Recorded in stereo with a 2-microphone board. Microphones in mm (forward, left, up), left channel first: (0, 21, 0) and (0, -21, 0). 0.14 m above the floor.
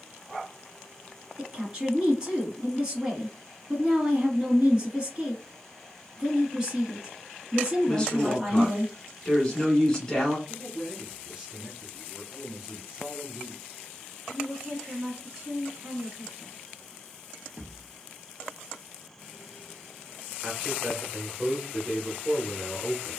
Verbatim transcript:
It captured me, too, in this way, but now I have no means of escape. Then he proceeded. Listen, Mister Walcott, there is no use down. You will take your master between and your picture. After that had been closed the day before were now open.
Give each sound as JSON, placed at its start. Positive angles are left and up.
{"t": 1.4, "sound": "a woman speaking", "side_deg": -20, "distance_m": 1.5}
{"t": 7.9, "sound": "a woman speaking", "side_deg": 20, "distance_m": 1.2}
{"t": 10.5, "sound": "a man speaking", "side_deg": -15, "distance_m": 1.4}
{"t": 14.3, "sound": "a woman speaking", "side_deg": -25, "distance_m": 1.2}
{"t": 17.6, "sound": "a thud", "side_deg": -50, "distance_m": 1.0}
{"t": 20.4, "sound": "a man speaking", "side_deg": -15, "distance_m": 1.5}